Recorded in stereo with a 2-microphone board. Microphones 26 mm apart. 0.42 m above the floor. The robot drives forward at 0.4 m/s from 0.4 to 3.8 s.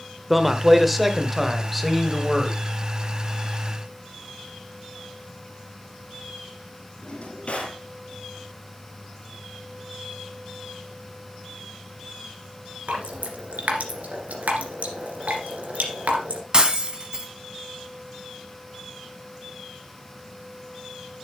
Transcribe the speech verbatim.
Thumb I played a second time, singing the word.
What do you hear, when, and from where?
0.3 s a man speaking: 10° right (ahead or behind), 1.1 m; by 2.6 s 5° right (ahead or behind), 1.8 m
7.0 s a drawer: 50° left (ahead or behind), 3 m
12.9 s dripping: 85° right, 2.5 m
16.5 s breaking glass: 35° right (ahead or behind), 1.6 m